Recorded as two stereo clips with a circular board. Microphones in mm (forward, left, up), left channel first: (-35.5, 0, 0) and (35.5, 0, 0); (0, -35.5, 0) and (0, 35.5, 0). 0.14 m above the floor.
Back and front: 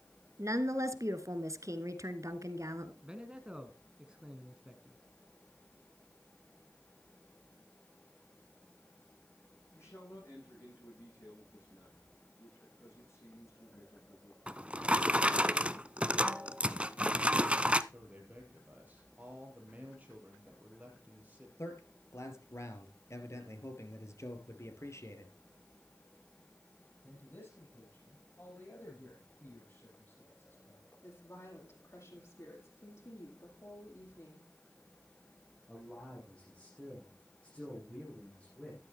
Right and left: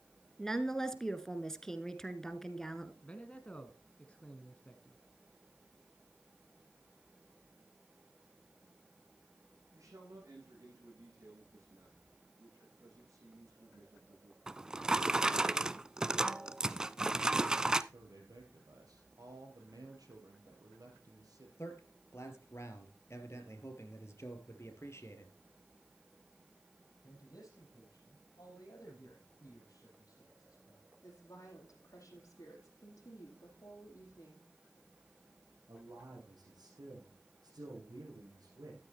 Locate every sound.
0.4 s a woman speaking: 10° right, 1.5 m
3.0 s a man speaking: 50° right, 1.1 m
9.7 s a man speaking: 130° left, 9 m
14.5 s a drawer: 30° left, 0.5 m
17.9 s a man speaking: 65° left, 4.5 m
21.6 s a man speaking: 135° right, 3 m
27.0 s a man speaking: 120° right, 6 m
31.0 s a woman speaking: 130° right, 6.5 m
35.7 s a man speaking: 105° left, 6.5 m